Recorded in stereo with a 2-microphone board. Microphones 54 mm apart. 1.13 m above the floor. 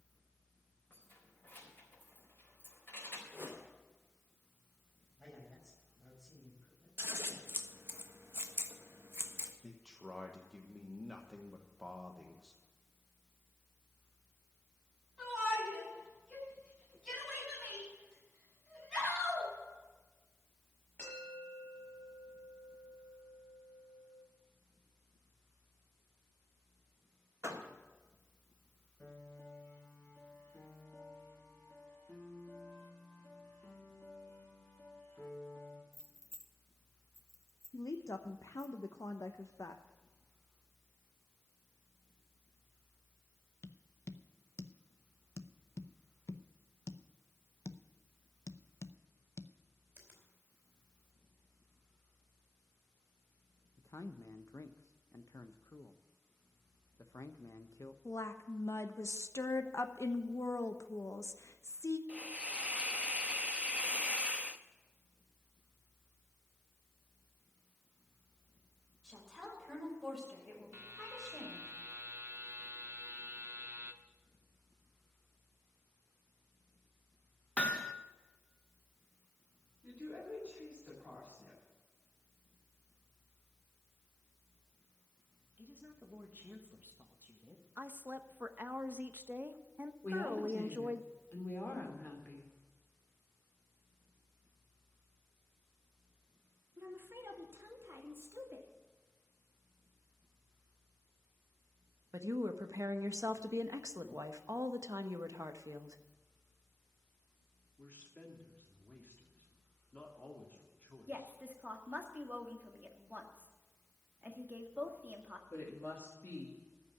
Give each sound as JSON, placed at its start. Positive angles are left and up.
{"t": 0.9, "sound": "keys jangling", "side_deg": 35, "distance_m": 4.0}
{"t": 3.3, "sound": "a whoosh", "side_deg": -40, "distance_m": 3.5}
{"t": 5.2, "sound": "a man speaking", "side_deg": 10, "distance_m": 5.5}
{"t": 7.0, "sound": "scissors", "side_deg": -45, "distance_m": 1.4}
{"t": 9.6, "sound": "a man speaking", "side_deg": 5, "distance_m": 1.1}
{"t": 15.2, "sound": "a shout", "side_deg": -10, "distance_m": 7.5}
{"t": 21.0, "sound": "a bell", "side_deg": 20, "distance_m": 6.5}
{"t": 27.4, "sound": "a door slam", "side_deg": -60, "distance_m": 2.0}
{"t": 29.0, "sound": "a piano", "side_deg": 35, "distance_m": 2.5}
{"t": 35.9, "sound": "keys jangling", "side_deg": -75, "distance_m": 1.2}
{"t": 37.7, "sound": "a woman speaking", "side_deg": 75, "distance_m": 0.7}
{"t": 43.6, "sound": "tapping", "side_deg": 65, "distance_m": 0.6}
{"t": 50.0, "sound": "a finger snap", "side_deg": -35, "distance_m": 4.0}
{"t": 53.8, "sound": "a man speaking", "side_deg": 70, "distance_m": 0.7}
{"t": 58.0, "sound": "a woman speaking", "side_deg": 65, "distance_m": 0.9}
{"t": 62.1, "sound": "a hiss", "side_deg": -20, "distance_m": 0.7}
{"t": 69.0, "sound": "a woman speaking", "side_deg": 10, "distance_m": 5.5}
{"t": 70.7, "sound": "a buzzer", "side_deg": -35, "distance_m": 0.8}
{"t": 77.6, "sound": "hammering", "side_deg": 25, "distance_m": 1.0}
{"t": 79.8, "sound": "a woman speaking", "side_deg": -15, "distance_m": 7.0}
{"t": 85.6, "sound": "a woman speaking", "side_deg": -35, "distance_m": 1.7}
{"t": 87.8, "sound": "a woman speaking", "side_deg": -35, "distance_m": 0.8}
{"t": 90.0, "sound": "a woman speaking", "side_deg": 30, "distance_m": 3.0}
{"t": 96.8, "sound": "a woman speaking", "side_deg": -50, "distance_m": 2.5}
{"t": 102.1, "sound": "a woman speaking", "side_deg": -80, "distance_m": 0.9}
{"t": 107.8, "sound": "a man speaking", "side_deg": 30, "distance_m": 2.5}
{"t": 111.1, "sound": "a woman speaking", "side_deg": -30, "distance_m": 1.8}
{"t": 115.5, "sound": "a woman speaking", "side_deg": 40, "distance_m": 2.5}